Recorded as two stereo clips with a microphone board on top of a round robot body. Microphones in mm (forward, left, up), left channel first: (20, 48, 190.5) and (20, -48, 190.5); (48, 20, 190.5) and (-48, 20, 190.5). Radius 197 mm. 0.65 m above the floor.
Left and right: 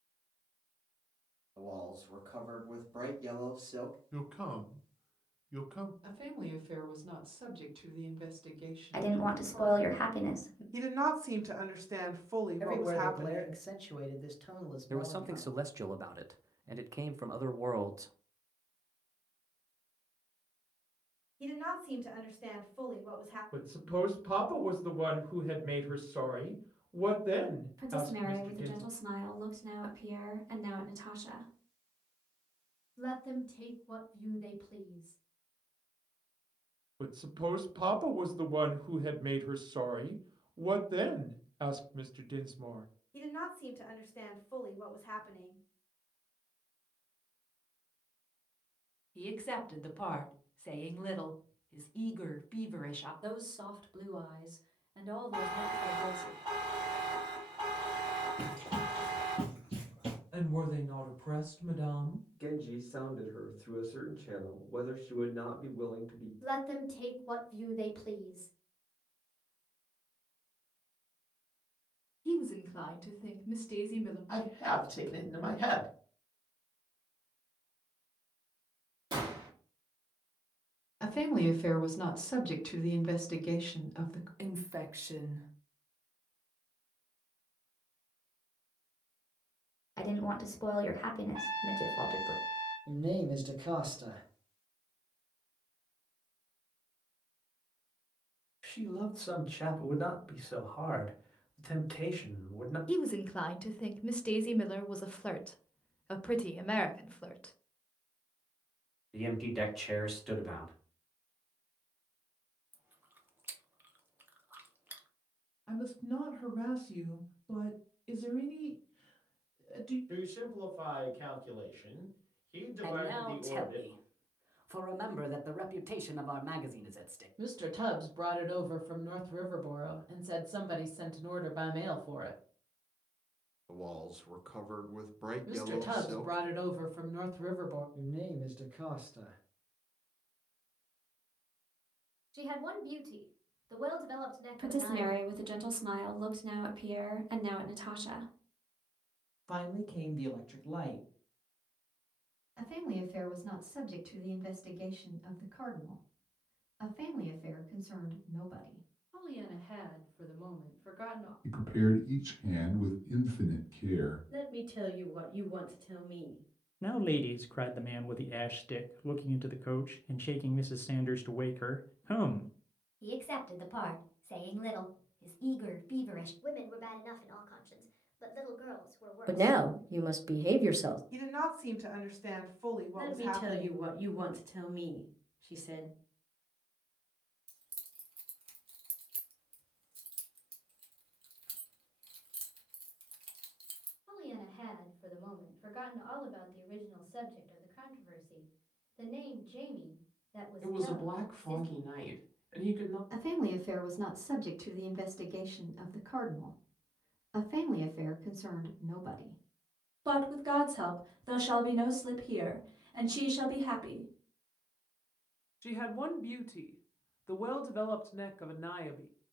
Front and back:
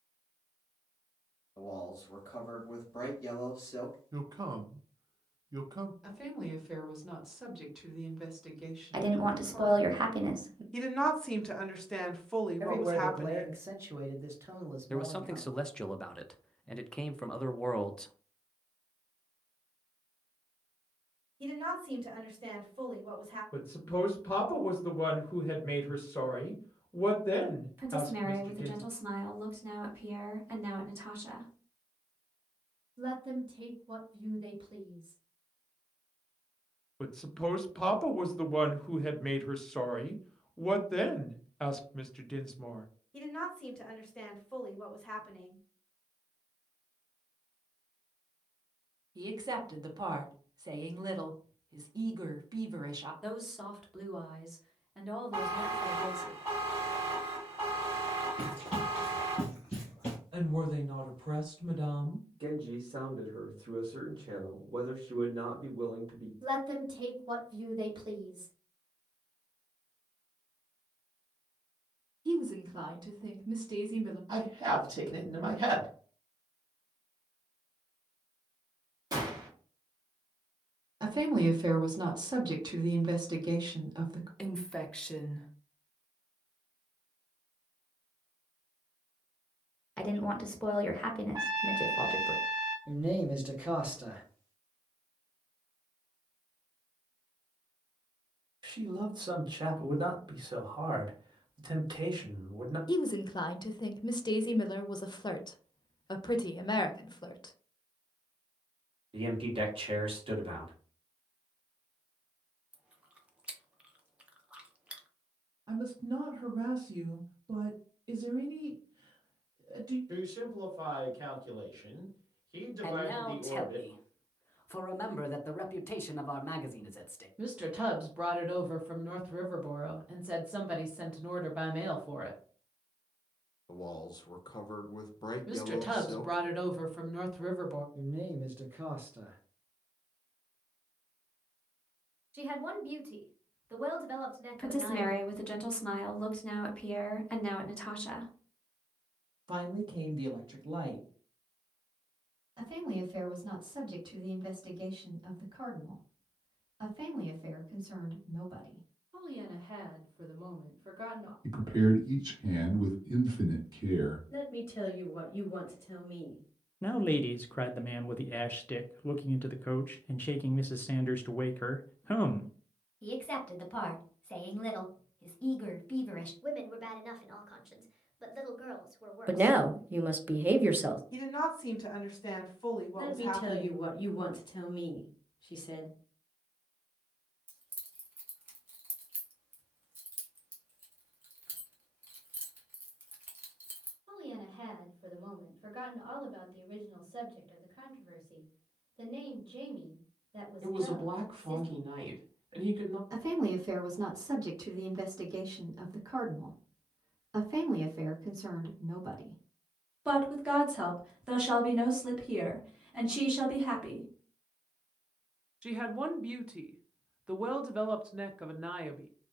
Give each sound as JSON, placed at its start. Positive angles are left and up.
{"t": 1.6, "sound": "a man speaking", "azimuth_deg": -45, "distance_m": 1.2}
{"t": 4.1, "sound": "a man speaking", "azimuth_deg": -170, "distance_m": 0.6}
{"t": 6.0, "sound": "a woman speaking", "azimuth_deg": -95, "distance_m": 1.1}
{"t": 8.9, "sound": "a woman speaking", "azimuth_deg": 145, "distance_m": 0.8}
{"t": 10.7, "sound": "a woman speaking", "azimuth_deg": -80, "distance_m": 0.7}
{"t": 12.6, "sound": "a man speaking", "azimuth_deg": 175, "distance_m": 1.0}
{"t": 14.9, "sound": "a man speaking", "azimuth_deg": -75, "distance_m": 0.5}
{"t": 21.4, "sound": "a woman speaking", "azimuth_deg": -170, "distance_m": 1.4}
{"t": 23.5, "sound": "a woman speaking", "azimuth_deg": -35, "distance_m": 0.9}
{"t": 27.8, "sound": "a woman speaking", "azimuth_deg": -120, "distance_m": 1.3}
{"t": 33.0, "sound": "a woman speaking", "azimuth_deg": 170, "distance_m": 1.8}
{"t": 37.0, "sound": "a woman speaking", "azimuth_deg": -80, "distance_m": 0.6}
{"t": 43.1, "sound": "a woman speaking", "azimuth_deg": 70, "distance_m": 1.0}
{"t": 49.1, "sound": "a woman speaking", "azimuth_deg": 160, "distance_m": 0.9}
{"t": 53.2, "sound": "a woman speaking", "azimuth_deg": -95, "distance_m": 1.1}
{"t": 55.3, "sound": "a buzzer", "azimuth_deg": -125, "distance_m": 1.8}
{"t": 58.4, "sound": "running footsteps", "azimuth_deg": 160, "distance_m": 0.9}
{"t": 60.3, "sound": "a woman speaking", "azimuth_deg": -160, "distance_m": 1.4}
{"t": 62.4, "sound": "a man speaking", "azimuth_deg": 165, "distance_m": 1.2}
{"t": 66.4, "sound": "a woman speaking", "azimuth_deg": 170, "distance_m": 1.5}
{"t": 72.2, "sound": "a woman speaking", "azimuth_deg": 155, "distance_m": 1.6}
{"t": 74.3, "sound": "a man speaking", "azimuth_deg": 150, "distance_m": 1.5}
{"t": 79.1, "sound": "a gunshot", "azimuth_deg": -130, "distance_m": 1.1}
{"t": 81.0, "sound": "a woman speaking", "azimuth_deg": 165, "distance_m": 0.9}
{"t": 84.4, "sound": "a woman speaking", "azimuth_deg": -75, "distance_m": 0.8}
{"t": 90.0, "sound": "a woman speaking", "azimuth_deg": 70, "distance_m": 0.7}
{"t": 91.3, "sound": "a trumpet", "azimuth_deg": -130, "distance_m": 0.6}
{"t": 92.9, "sound": "a man speaking", "azimuth_deg": -105, "distance_m": 0.9}
{"t": 98.6, "sound": "a man speaking", "azimuth_deg": 170, "distance_m": 1.3}
{"t": 102.9, "sound": "a woman speaking", "azimuth_deg": 15, "distance_m": 0.6}
{"t": 109.1, "sound": "a man speaking", "azimuth_deg": 180, "distance_m": 1.2}
{"t": 112.7, "sound": "chewing", "azimuth_deg": -120, "distance_m": 0.8}
{"t": 115.7, "sound": "a woman speaking", "azimuth_deg": 175, "distance_m": 0.9}
{"t": 120.1, "sound": "a man speaking", "azimuth_deg": -140, "distance_m": 1.6}
{"t": 122.8, "sound": "a man speaking", "azimuth_deg": -45, "distance_m": 0.7}
{"t": 127.4, "sound": "a woman speaking", "azimuth_deg": -110, "distance_m": 0.8}
{"t": 133.7, "sound": "a man speaking", "azimuth_deg": -10, "distance_m": 0.6}
{"t": 135.5, "sound": "a woman speaking", "azimuth_deg": -90, "distance_m": 0.9}
{"t": 137.9, "sound": "a man speaking", "azimuth_deg": -145, "distance_m": 0.7}
{"t": 142.3, "sound": "a woman speaking", "azimuth_deg": -115, "distance_m": 1.0}
{"t": 144.6, "sound": "a woman speaking", "azimuth_deg": -75, "distance_m": 0.7}
{"t": 149.5, "sound": "a woman speaking", "azimuth_deg": 180, "distance_m": 1.0}
{"t": 152.6, "sound": "a woman speaking", "azimuth_deg": -165, "distance_m": 1.6}
{"t": 159.1, "sound": "a woman speaking", "azimuth_deg": -170, "distance_m": 1.5}
{"t": 161.4, "sound": "a man speaking", "azimuth_deg": -140, "distance_m": 1.6}
{"t": 164.3, "sound": "a woman speaking", "azimuth_deg": -60, "distance_m": 1.1}
{"t": 166.8, "sound": "a man speaking", "azimuth_deg": 50, "distance_m": 0.5}
{"t": 173.0, "sound": "a woman speaking", "azimuth_deg": 60, "distance_m": 1.1}
{"t": 176.4, "sound": "a woman speaking", "azimuth_deg": 100, "distance_m": 1.0}
{"t": 179.3, "sound": "a woman speaking", "azimuth_deg": -120, "distance_m": 0.6}
{"t": 181.1, "sound": "a woman speaking", "azimuth_deg": -35, "distance_m": 1.1}
{"t": 183.0, "sound": "a woman speaking", "azimuth_deg": -35, "distance_m": 1.0}
{"t": 187.5, "sound": "keys jangling", "azimuth_deg": -110, "distance_m": 0.8}
{"t": 194.1, "sound": "a woman speaking", "azimuth_deg": 180, "distance_m": 1.5}
{"t": 200.6, "sound": "a woman speaking", "azimuth_deg": 175, "distance_m": 1.6}
{"t": 203.1, "sound": "a woman speaking", "azimuth_deg": -140, "distance_m": 1.1}
{"t": 210.1, "sound": "a woman speaking", "azimuth_deg": -105, "distance_m": 1.1}
{"t": 215.6, "sound": "a woman speaking", "azimuth_deg": 115, "distance_m": 0.6}